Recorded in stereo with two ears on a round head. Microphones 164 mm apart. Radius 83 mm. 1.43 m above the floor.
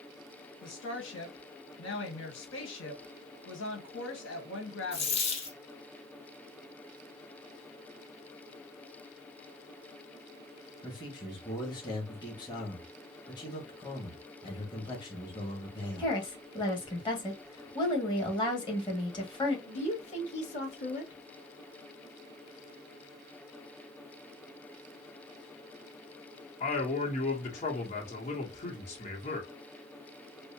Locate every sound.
0.6 s a woman speaking: 75° left (ahead or behind), 2 m
4.9 s a dropped coin: 35° left (ahead or behind), 1.7 m
10.8 s a man speaking: 25° left (ahead or behind), 1.9 m
16.0 s a woman speaking: 25° left (ahead or behind), 2.0 m
19.7 s a woman speaking: 40° left (ahead or behind), 2.5 m
26.6 s a man speaking: 40° left (ahead or behind), 1.3 m